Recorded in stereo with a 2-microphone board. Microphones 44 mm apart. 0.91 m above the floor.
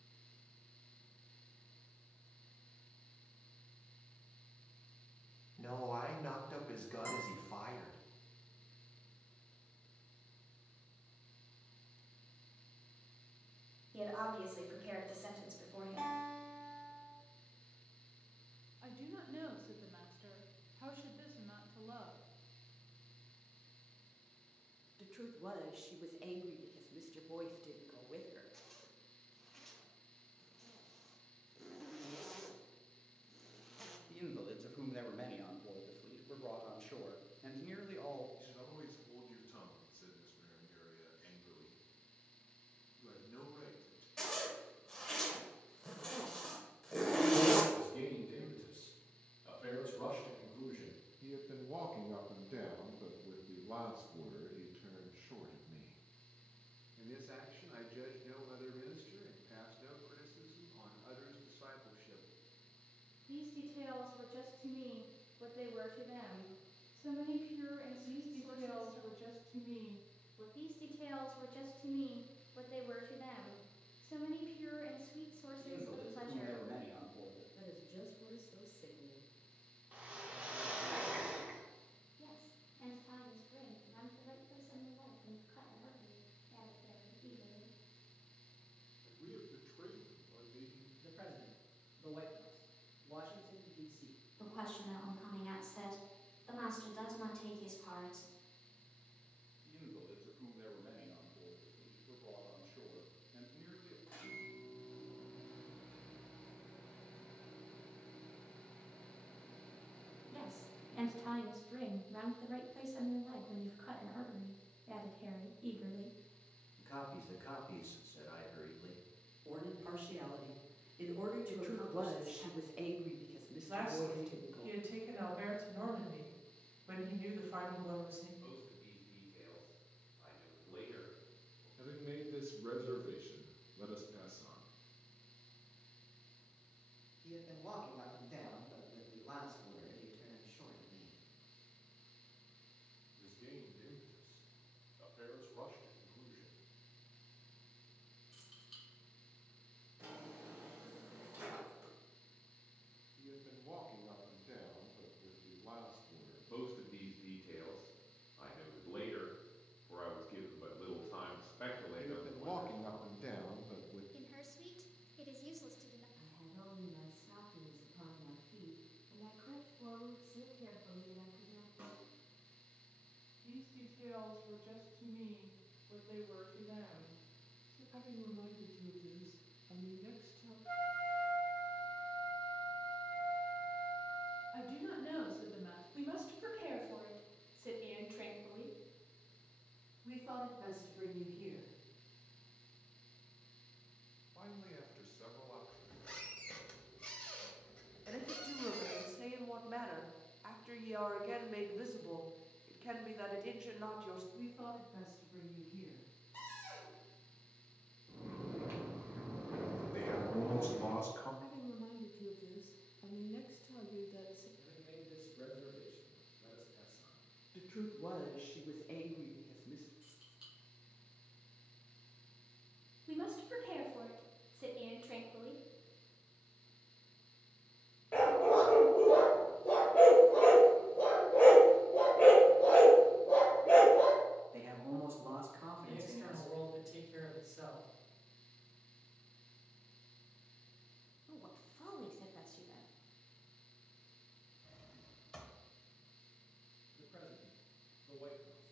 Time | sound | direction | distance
5.6 | a man speaking | 30° left (ahead or behind) | 0.8 m
7.0 | a guitar | 60° left (ahead or behind) | 1.9 m
13.9 | a woman speaking | 30° right (ahead or behind) | 1.3 m
16.0 | a guitar | 70° right (ahead or behind) | 1.2 m
18.8 | a woman speaking | 45° right (ahead or behind) | 0.6 m
25.0 | a woman speaking | 10° right (ahead or behind) | 0.7 m
28.5 | a zipper | 5° left (ahead or behind) | 0.5 m
34.1 | a man speaking | 15° left (ahead or behind) | 0.6 m
38.4 | a man speaking | 45° left (ahead or behind) | 1.1 m
44.2 | a zipper | 10° left (ahead or behind) | 0.8 m
47.7 | a man speaking | 40° left (ahead or behind) | 2 m
51.2 | a man speaking | 30° right (ahead or behind) | 0.5 m
57.0 | a man speaking | 40° right (ahead or behind) | 0.8 m
63.3 | a woman speaking | 60° right (ahead or behind) | 1.3 m
68.0 | a woman speaking | 5° right (ahead or behind) | 1.6 m
70.5 | a woman speaking | 30° left (ahead or behind) | 0.8 m
75.6 | a man speaking | 65° right (ahead or behind) | 1.8 m
77.5 | a woman speaking | 70° left (ahead or behind) | 1.1 m
79.9 | a whoosh | 35° right (ahead or behind) | 0.9 m
82.2 | a woman speaking | 40° left (ahead or behind) | 1.0 m
89.0 | a man speaking | 15° left (ahead or behind) | 1.8 m
91.0 | a man speaking | 55° right (ahead or behind) | 1.8 m
94.4 | a woman speaking | 15° left (ahead or behind) | 2 m
99.6 | a man speaking | 40° right (ahead or behind) | 1.0 m
104.1 | a microwave | 40° left (ahead or behind) | 1.5 m
110.3 | a woman speaking | 10° right (ahead or behind) | 1.2 m
116.8 | a man speaking | 75° left (ahead or behind) | 1.1 m
119.5 | a man speaking | 50° right (ahead or behind) | 1.3 m
121.5 | a woman speaking | 15° right (ahead or behind) | 0.7 m
123.7 | a woman speaking | 55° right (ahead or behind) | 1.9 m
128.4 | a man speaking | 40° left (ahead or behind) | 2 m
131.8 | a man speaking | 55° right (ahead or behind) | 0.6 m
137.2 | a man speaking | 10° left (ahead or behind) | 1.4 m
143.2 | a man speaking | 40° left (ahead or behind) | 2 m
148.3 | keys jangling | 5° right (ahead or behind) | 1.5 m
150.0 | a drawer | 75° right (ahead or behind) | 1.7 m
153.2 | a man speaking | 30° right (ahead or behind) | 0.9 m
156.5 | a man speaking | 50° left (ahead or behind) | 0.7 m
162.0 | a man speaking | 25° left (ahead or behind) | 0.5 m
164.1 | a woman speaking | 5° left (ahead or behind) | 0.6 m
166.2 | a woman speaking | 65° right (ahead or behind) | 1.0 m
171.8 | a snare drum | 60° right (ahead or behind) | 2 m
173.4 | a woman speaking | 70° right (ahead or behind) | 2.0 m
177.9 | a woman speaking | 60° right (ahead or behind) | 0.9 m
180.7 | a trumpet | 30° left (ahead or behind) | 1.1 m
184.5 | a woman speaking | 55° left (ahead or behind) | 1.2 m
185.9 | a woman speaking | 50° right (ahead or behind) | 1.6 m
190.0 | a woman speaking | 65° right (ahead or behind) | 1.8 m
194.3 | a man speaking | 20° left (ahead or behind) | 0.9 m
195.7 | a squeak | 30° left (ahead or behind) | 0.8 m
198.1 | a woman speaking | 15° right (ahead or behind) | 0.7 m
204.3 | a woman speaking | 10° right (ahead or behind) | 1.4 m
206.3 | a cupboard door | 55° left (ahead or behind) | 1.2 m
208.1 | snoring | 75° right (ahead or behind) | 1.4 m
209.9 | a man speaking | 65° left (ahead or behind) | 1.1 m
211.4 | a woman speaking | 50° left (ahead or behind) | 0.6 m
214.6 | a man speaking | 30° left (ahead or behind) | 1.1 m
217.5 | a woman speaking | 40° left (ahead or behind) | 0.6 m
220.0 | keys jangling | 25° right (ahead or behind) | 2 m
223.1 | a woman speaking | 25° right (ahead or behind) | 0.9 m
228.1 | a dog barking | 35° left (ahead or behind) | 1.3 m
234.5 | a man speaking | 55° right (ahead or behind) | 0.9 m
235.8 | a man speaking | 10° right (ahead or behind) | 1.8 m
241.3 | a woman speaking | 25° left (ahead or behind) | 0.6 m
244.6 | a drawer | 10° left (ahead or behind) | 1.0 m
246.9 | a man speaking | 65° left (ahead or behind) | 1.2 m